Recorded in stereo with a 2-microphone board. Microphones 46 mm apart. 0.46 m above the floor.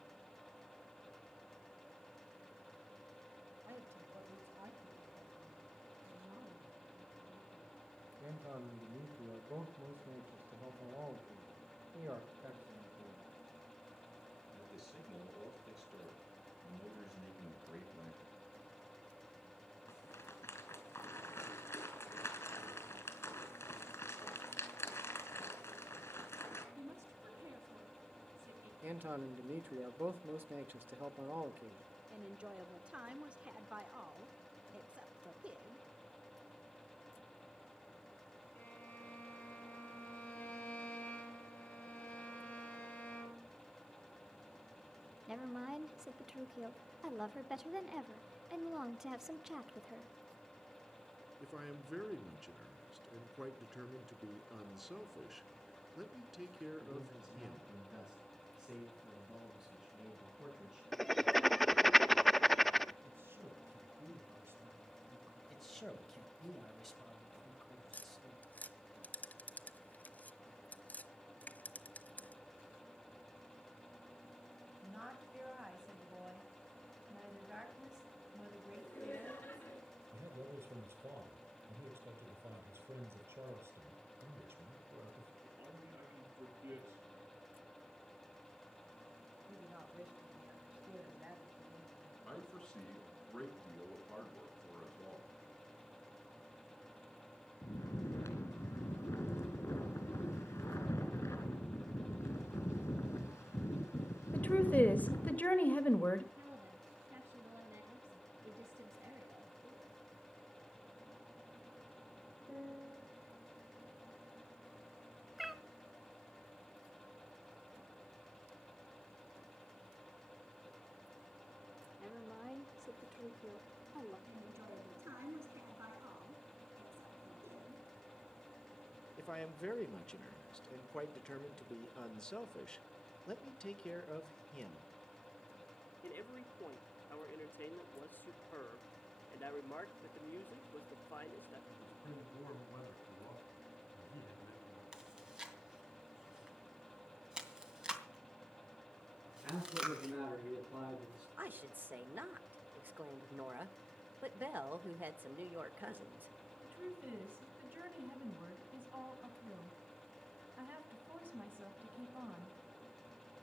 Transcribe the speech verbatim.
Anton and Dimitri are both most anxious to help on all of you. They are excellent boys. With the signal off they start, the motors making a great racket. You must prepare for it. Anton and Dimitri are both most anxious to help on all occasions. An enjoyable time was had by all, except the pig. Never mind, said Petruchio. I love her better than ever, and long to have some chat with her. If I am very much in earnest, and quite determined to be unselfish, let me take care of him. Best, save for the bulbs which made the portrait. It surely can't be, I responded from the corner of the sleep. Not fear I, said the boy. Neither darkness nor the great fear. I have letters from his father, and he expected to find his friends at Charleston, in Richmond, or if only I can forget. You do not wish to be understood in that opinion. I foresee a great deal of hard work for us all. The truth is, the journey heavenward Never mind, said Petruchio. I love an enjoyable time was had by all. If I am very much in earnest and quite determined to be unselfish, let me take care of him. In every point, our entertainment was superb, and I remarked that the music was the finest that was pretty warm weather to walk. Asked what was the matter, he replied with his... I should say not, exclaimed Nora. But Belle, who had some New York cousins... The truth is, the journey heavenward is all uphill. I have to force myself to keep on.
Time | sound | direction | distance
3.6 | a woman speaking | 60° right (ahead or behind) | 2 m
8.2 | a man speaking | 45° right (ahead or behind) | 2.5 m
14.5 | a man speaking | 10° right (ahead or behind) | 7 m
19.9 | a rattle | 65° left (ahead or behind) | 4 m
26.8 | a woman speaking | 80° right | 4.5 m
28.8 | a man speaking | 45° right (ahead or behind) | 1.0 m
32.1 | a woman speaking | 25° right (ahead or behind) | 0.8 m
38.5 | a violin | 30° left (ahead or behind) | 6.5 m
45.3 | a woman speaking | 10° right (ahead or behind) | 0.8 m
51.4 | a man speaking | 5° right (ahead or behind) | 1.6 m
56.8 | a man speaking | 15° right (ahead or behind) | 4.5 m
60.9 | writing | 5° left (ahead or behind) | 0.6 m
63.0 | a man speaking | 65° right (ahead or behind) | 4 m
65.5 | a man speaking | centre (ahead or behind) | 3 m
67.9 | tapping | 35° left (ahead or behind) | 1.1 m
74.8 | a woman speaking | 15° right (ahead or behind) | 3.5 m
78.7 | laughter | 30° left (ahead or behind) | 6.5 m
80.1 | a man speaking | 65° right (ahead or behind) | 7 m
85.4 | a man speaking | 70° right (ahead or behind) | 7.5 m
89.5 | a man speaking | 30° right (ahead or behind) | 4.5 m
92.2 | a man speaking | 10° left (ahead or behind) | 5 m
97.6 | snoring | 80° left | 3 m
104.3 | a woman speaking | 35° left (ahead or behind) | 1.4 m
106.3 | a woman speaking | 70° right (ahead or behind) | 8 m
112.5 | a piano | centre (ahead or behind) | 8.5 m
115.4 | a cat meowing | 5° right (ahead or behind) | 0.8 m
122.0 | a woman speaking | 5° right (ahead or behind) | 0.9 m
124.3 | a woman speaking | 70° right (ahead or behind) | 6.5 m
129.2 | a man speaking | 15° left (ahead or behind) | 1.1 m
136.0 | a man speaking | 45° left (ahead or behind) | 0.9 m
141.7 | a man speaking | 65° left (ahead or behind) | 4 m
144.9 | chewing | 15° right (ahead or behind) | 2.5 m
149.4 | a man speaking | 20° right (ahead or behind) | 8 m
151.4 | a woman speaking | 45° right (ahead or behind) | 1.0 m
156.6 | a woman speaking | 40° right (ahead or behind) | 3.5 m